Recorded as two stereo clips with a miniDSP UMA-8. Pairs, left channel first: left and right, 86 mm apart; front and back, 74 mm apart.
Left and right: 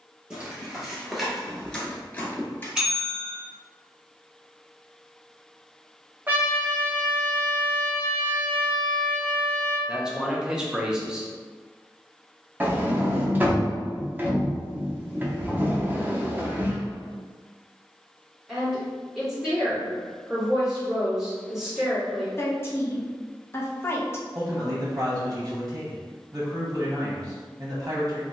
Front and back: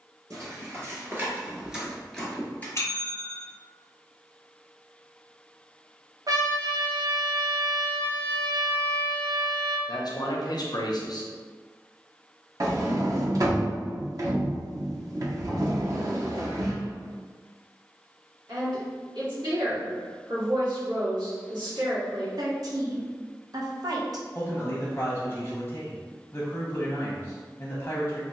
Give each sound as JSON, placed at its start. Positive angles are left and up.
{"t": 0.3, "sound": "footsteps", "azimuth_deg": -165, "distance_m": 1.3}
{"t": 2.8, "sound": "a bell", "azimuth_deg": -15, "distance_m": 0.8}
{"t": 6.3, "sound": "a trumpet", "azimuth_deg": -155, "distance_m": 0.6}
{"t": 9.9, "sound": "a man speaking", "azimuth_deg": -10, "distance_m": 0.6}
{"t": 12.6, "sound": "a sliding door", "azimuth_deg": -150, "distance_m": 0.6}
{"t": 18.5, "sound": "a woman speaking", "azimuth_deg": -175, "distance_m": 1.9}
{"t": 22.4, "sound": "a woman speaking", "azimuth_deg": 150, "distance_m": 0.7}
{"t": 24.4, "sound": "a man speaking", "azimuth_deg": -50, "distance_m": 0.7}